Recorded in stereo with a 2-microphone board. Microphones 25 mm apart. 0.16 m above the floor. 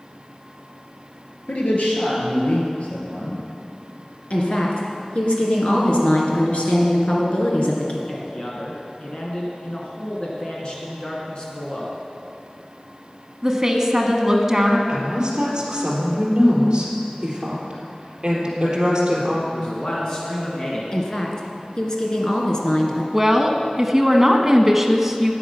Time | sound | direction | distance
1.5 | a man speaking | 65° left (ahead or behind) | 2.5 m
4.3 | a woman speaking | 55° left (ahead or behind) | 2.5 m
8.1 | a man speaking | 40° left (ahead or behind) | 2.5 m
13.4 | a woman speaking | 20° right (ahead or behind) | 1.4 m
14.9 | a woman speaking | 25° right (ahead or behind) | 3.5 m
19.5 | a man speaking | 30° left (ahead or behind) | 1.9 m
20.9 | a woman speaking | 30° left (ahead or behind) | 1.7 m
23.1 | a woman speaking | 10° right (ahead or behind) | 1.1 m